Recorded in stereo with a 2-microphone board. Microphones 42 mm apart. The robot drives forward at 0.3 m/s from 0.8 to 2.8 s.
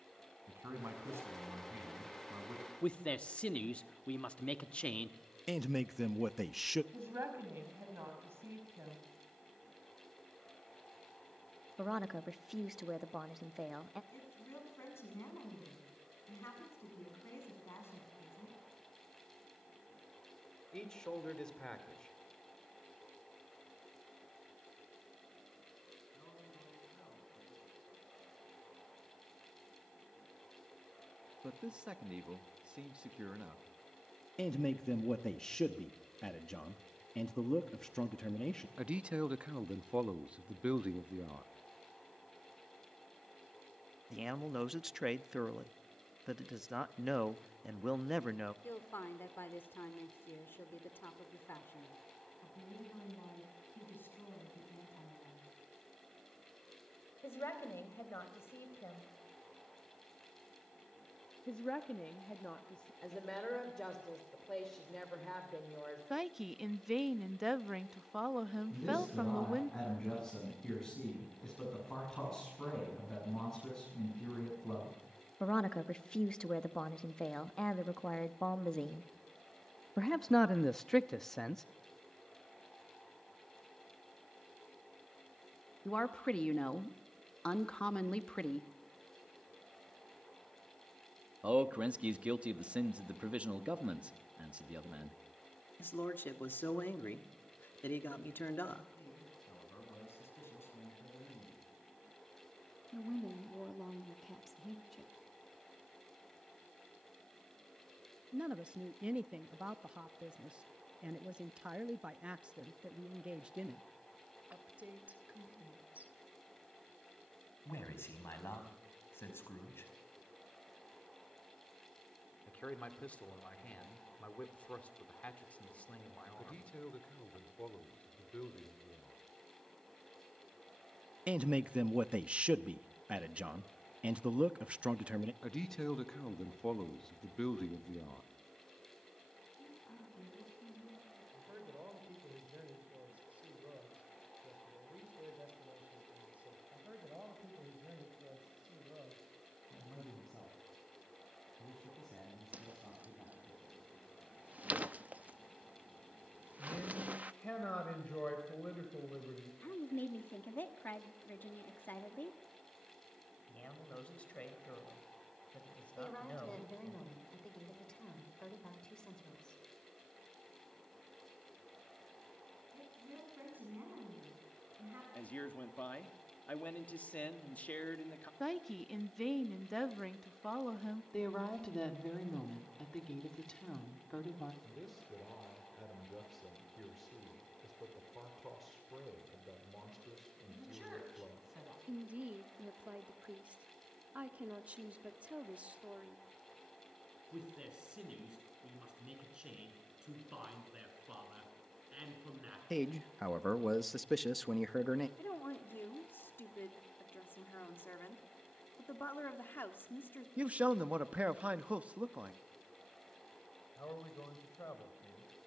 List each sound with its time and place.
0.5 s a man speaking: 85° right, 5.5 m; by 2.7 s 80° right, 5.5 m
2.8 s a man speaking: 30° left (ahead or behind), 1.0 m
5.5 s a man speaking: 5° right (ahead or behind), 0.5 m
6.9 s a woman speaking: 70° right (ahead or behind), 5 m
11.8 s a woman speaking: 5° right (ahead or behind), 0.8 m
14.1 s a woman speaking: 80° left, 8 m
20.7 s a man speaking: 15° left (ahead or behind), 3 m
26.1 s a man speaking: 35° left (ahead or behind), 8 m
31.4 s a man speaking: 25° right (ahead or behind), 1.1 m
34.4 s a man speaking: 15° left (ahead or behind), 0.9 m
38.8 s a man speaking: 30° right (ahead or behind), 0.7 m
44.1 s a man speaking: 10° right (ahead or behind), 0.6 m
48.6 s a woman speaking: 60° left (ahead or behind), 1.8 m
52.4 s a woman speaking: 55° left (ahead or behind), 6.5 m
57.2 s a woman speaking: 75° left (ahead or behind), 3.5 m
61.5 s a woman speaking: 25° left (ahead or behind), 0.8 m
63.0 s a woman speaking: 10° left (ahead or behind), 2.5 m
66.1 s a woman speaking: 10° right (ahead or behind), 0.5 m
68.7 s a man speaking: 10° left (ahead or behind), 8 m
75.4 s a woman speaking: 20° left (ahead or behind), 1.0 m
80.0 s a man speaking: 10° left (ahead or behind), 0.6 m
85.8 s a woman speaking: 25° left (ahead or behind), 1.1 m
91.4 s a man speaking: 30° right (ahead or behind), 1.2 m
95.8 s a man speaking: 55° left (ahead or behind), 1.6 m
99.0 s a man speaking: 75° left (ahead or behind), 6 m
102.9 s a woman speaking: centre (ahead or behind), 1.2 m
108.3 s a woman speaking: 25° right (ahead or behind), 0.6 m
114.5 s a woman speaking: 40° right (ahead or behind), 2.5 m
117.7 s a man speaking: 75° left (ahead or behind), 4.5 m
122.5 s a man speaking: 35° left (ahead or behind), 2.0 m
126.4 s a man speaking: 35° left (ahead or behind), 1.9 m
131.3 s a man speaking: 30° right (ahead or behind), 0.6 m
135.4 s a man speaking: 10° left (ahead or behind), 1.1 m
139.6 s a woman speaking: 35° left (ahead or behind), 6 m
141.3 s a man speaking: 35° right (ahead or behind), 3.5 m
146.7 s a man speaking: 20° right (ahead or behind), 3 m
149.7 s a man speaking: 5° left (ahead or behind), 5 m
152.5 s a whoosh: 40° right (ahead or behind), 0.7 m
156.6 s a man speaking: 30° left (ahead or behind), 3 m
159.6 s a woman speaking: 50° left (ahead or behind), 1.5 m
163.5 s a man speaking: 30° left (ahead or behind), 4.5 m
166.0 s a woman speaking: 20° left (ahead or behind), 3 m
172.7 s a woman speaking: 50° right (ahead or behind), 6.5 m
175.2 s a man speaking: 35° left (ahead or behind), 1.5 m
178.4 s a woman speaking: 5° left (ahead or behind), 0.9 m
181.1 s a woman speaking: 20° left (ahead or behind), 2 m
184.6 s a man speaking: centre (ahead or behind), 3 m
190.5 s a woman speaking: 10° right (ahead or behind), 5.5 m
191.9 s a woman speaking: 35° right (ahead or behind), 1.3 m
197.3 s a man speaking: 20° right (ahead or behind), 7 m
202.7 s a man speaking: centre (ahead or behind), 0.8 m
205.2 s a woman speaking: 55° left (ahead or behind), 2 m
210.4 s a man speaking: 35° right (ahead or behind), 0.9 m
213.8 s a man speaking: 75° left (ahead or behind), 3.5 m